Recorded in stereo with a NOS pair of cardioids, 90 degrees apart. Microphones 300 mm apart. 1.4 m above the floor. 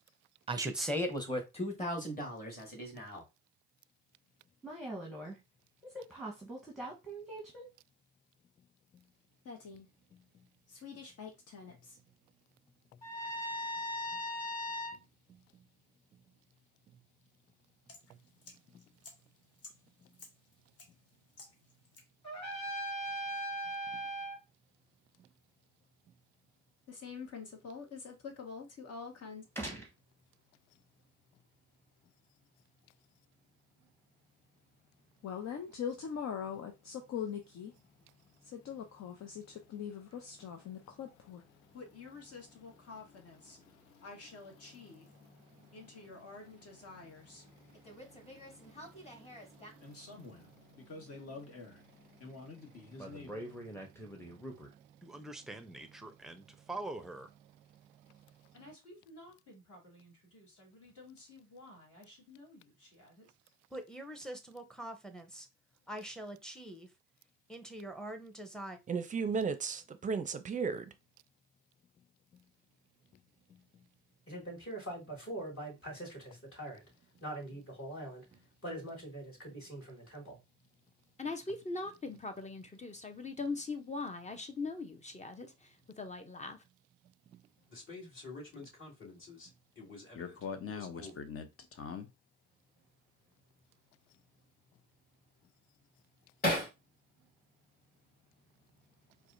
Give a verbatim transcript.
I should say it was worth two thousand dollars as it is now. My Eleanor, is it possible to doubt their engagement? Thirteen. Swedish baked turnips. The same principle is applicable to all kinds. Well then, till tomorrow at Sokolniki, said Dolokhov as he took leave of Rostov in the club port. What irresistible confidence I shall achieve into your ardent desires. If the roots are vigorous and healthy, the hair is fat. And some went, because they loved Eric and wanted to be his By the neighbor. Bravery and activity of Rupert. To understand nature and to follow her. And as we've not been properly introduced, I really don't see why I should know you, she added. What irresistible confidence I shall achieve into your ardent desire. In a few minutes, the prince appeared. It had been purified before by Pisistratus the tyrant, not indeed the whole island, but as much of it as could be seen from the temple. And as we've not been properly introduced, I really don't see why I should know you, she added, with a light laugh. The spate of Sir Richmond's confidences, it was evident. You're caught now, whispered Ned to Tom.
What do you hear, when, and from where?
0.5 s a man speaking: 20° right, 0.6 m; by 3.3 s 35° left, 3 m
4.6 s a woman speaking: straight ahead, 1.0 m
9.4 s a woman speaking: 55° left, 0.9 m
13.0 s a trumpet: 25° left, 2.5 m
17.9 s dripping: 55° left, 1.0 m
22.2 s a trumpet: 20° left, 2.5 m
26.9 s a woman speaking: 55° left, 1.1 m
29.6 s a gunshot: 10° left, 1.1 m
35.2 s a woman speaking: 65° left, 0.6 m
41.7 s a woman speaking: 55° left, 1.3 m
47.7 s a woman speaking: 20° left, 1.7 m
49.8 s a man speaking: 50° left, 1.4 m
53.0 s a man speaking: 10° left, 0.8 m
55.0 s a man speaking: straight ahead, 0.6 m
58.5 s a woman speaking: 50° left, 2.5 m
63.7 s a woman speaking: straight ahead, 0.7 m
68.9 s a woman speaking: 25° right, 0.5 m
74.3 s a man speaking: 45° left, 2.5 m
81.2 s a woman speaking: 25° left, 0.6 m
87.7 s a man speaking: 40° left, 2 m
90.2 s a man speaking: 50° left, 0.8 m
96.4 s hammering: 30° left, 1.5 m